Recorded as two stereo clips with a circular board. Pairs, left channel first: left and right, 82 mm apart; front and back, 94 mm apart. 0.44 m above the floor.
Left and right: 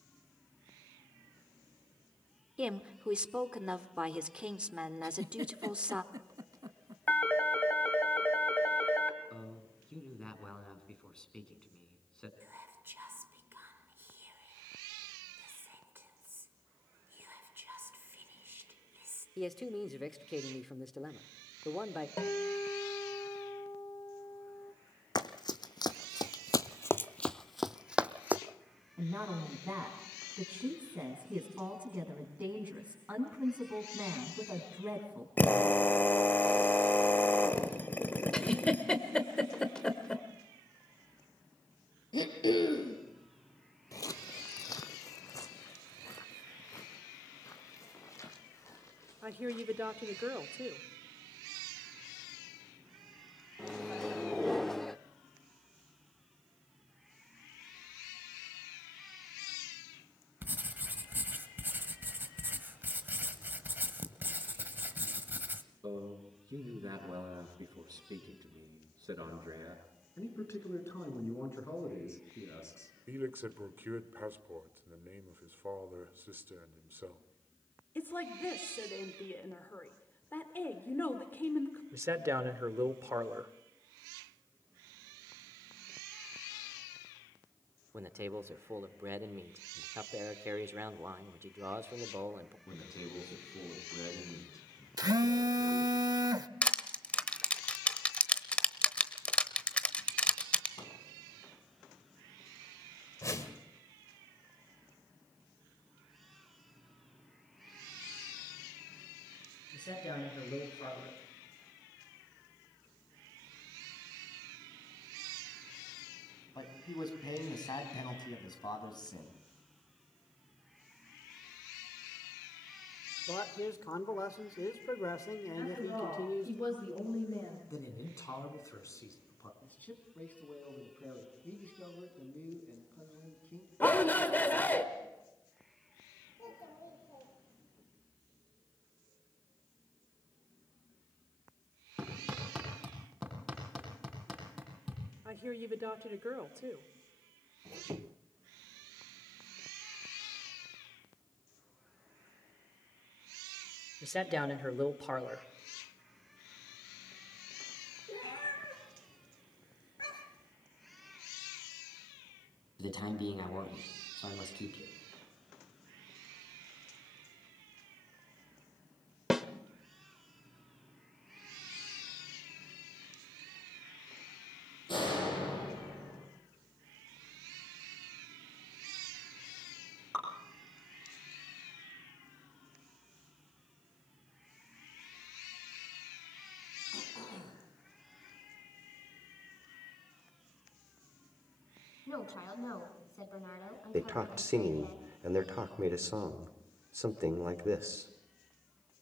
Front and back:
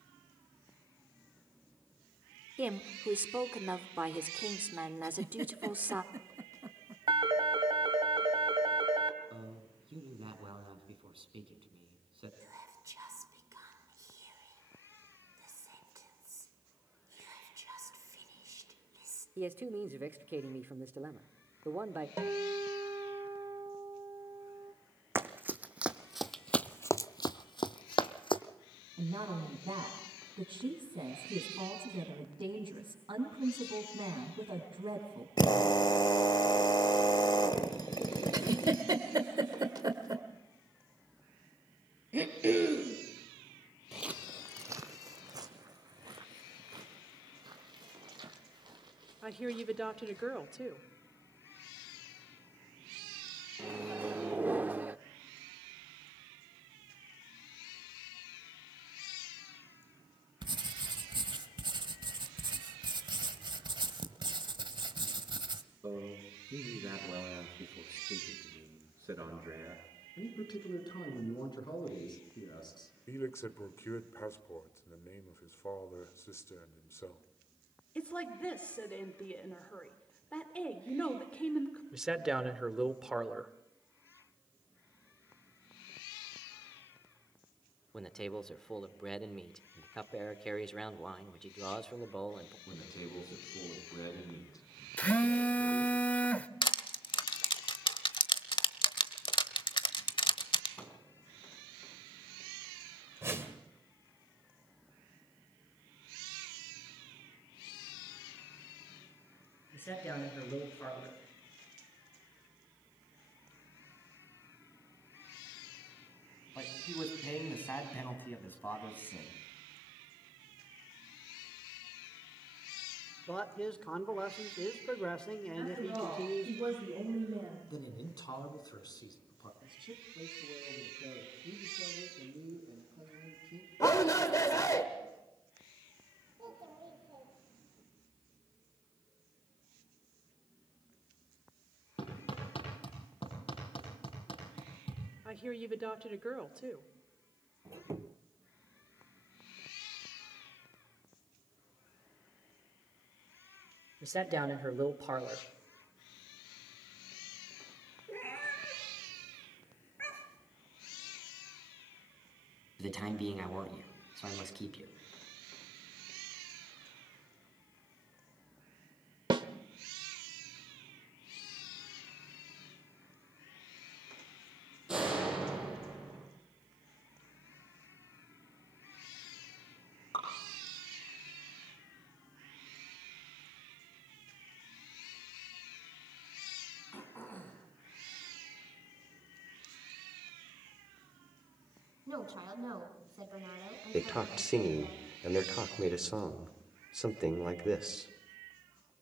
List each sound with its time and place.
2.6 s a woman speaking: 145° right, 1.0 m
5.0 s a giggle: 125° right, 0.8 m
7.1 s a phone ringing: 160° left, 1.8 m
9.3 s a man speaking: 170° left, 3.5 m
12.4 s whispering: 140° right, 1.3 m
19.4 s a man speaking: 170° left, 0.7 m
22.2 s a guitar: 130° left, 1.0 m
25.1 s running footsteps: 115° left, 1.2 m; by 28.4 s 20° right, 1.1 m
29.0 s a woman speaking: 160° right, 4.5 m
35.4 s a drill: 30° left, 1.4 m
38.3 s a giggle: 165° left, 1.6 m
42.1 s throat clearing: 110° left, 2.5 m
43.9 s footsteps: 95° left, 0.5 m; by 50.2 s 145° left, 5 m
49.2 s a woman speaking: 100° right, 0.8 m
53.6 s a microwave: 165° left, 0.5 m
60.4 s writing: 155° right, 1.2 m
65.8 s a man speaking: 135° right, 5 m
70.2 s a man speaking: 35° left, 5 m
73.1 s a man speaking: 40° right, 1.3 m
78.0 s a woman speaking: 60° left, 1.5 m
81.9 s a man speaking: 100° right, 1.3 m
87.9 s a man speaking: 80° right, 0.9 m
92.7 s a man speaking: 45° left, 5 m
95.0 s a phone buzzing: 70° right, 0.6 m
96.6 s crushing: 15° left, 1.0 m
100.8 s a microwave: 75° left, 3 m
103.2 s a whoosh: 125° left, 2 m
109.7 s a man speaking: 65° left, 5.5 m
116.5 s a man speaking: 70° left, 3.5 m
123.3 s a man speaking: 75° left, 1.1 m
125.6 s a woman speaking: 125° left, 7 m
127.7 s a man speaking: 40° left, 3.5 m
129.6 s a man speaking: 160° left, 4 m
133.8 s a shout: 35° left, 1.4 m
136.4 s a child speaking: 140° left, 9.5 m
142.0 s hammering: straight ahead, 8.5 m
145.2 s a woman speaking: 110° right, 1.0 m
147.7 s a squeak: 130° right, 0.9 m
154.0 s a man speaking: 175° left, 1.2 m
158.1 s a cat meowing: 65° left, 4 m
162.8 s a man speaking: 90° left, 3 m
169.3 s a snare drum: 175° right, 0.8 m
174.9 s a door slam: 100° left, 9 m
180.1 s dripping: 10° left, 8 m
186.9 s throat clearing: 70° left, 4 m
192.1 s a woman speaking: 135° left, 4.5 m
193.9 s a man speaking: 100° right, 1.3 m